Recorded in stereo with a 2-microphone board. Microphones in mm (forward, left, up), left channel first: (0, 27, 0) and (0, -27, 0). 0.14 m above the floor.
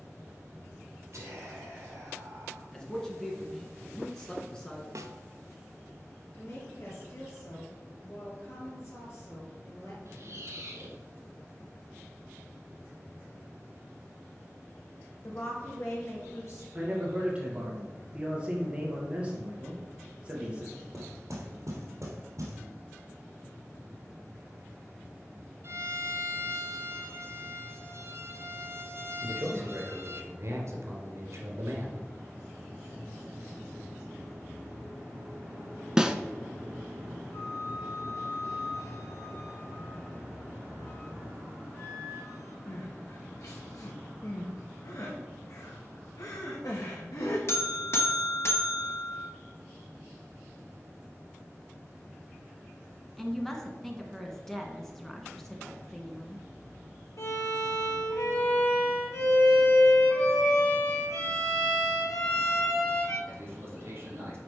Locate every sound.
1.1 s whispering: 60° right (ahead or behind), 3.5 m
2.7 s a man speaking: 15° left (ahead or behind), 1.9 m
5.0 s a snare drum: 75° right (ahead or behind), 0.6 m
6.3 s a woman speaking: 55° left (ahead or behind), 4 m
10.1 s a squeak: 60° right (ahead or behind), 1.6 m
15.2 s a woman speaking: 55° left (ahead or behind), 2.5 m
16.8 s a man speaking: 20° right (ahead or behind), 2.5 m
20.9 s knocking: 65° right (ahead or behind), 2.5 m
25.6 s a violin: 50° right (ahead or behind), 1.1 m
29.2 s a man speaking: 55° right (ahead or behind), 2 m
36.0 s a snare drum: 10° right (ahead or behind), 0.6 m
37.3 s a flute: 70° left (ahead or behind), 2.5 m
42.7 s crying: 85° left, 2.5 m
47.5 s a buzzer: 55° left (ahead or behind), 1.0 m
53.2 s a woman speaking: 5° left (ahead or behind), 1.2 m
57.2 s a violin: 80° left, 2.5 m
63.3 s a man speaking: 50° right (ahead or behind), 3 m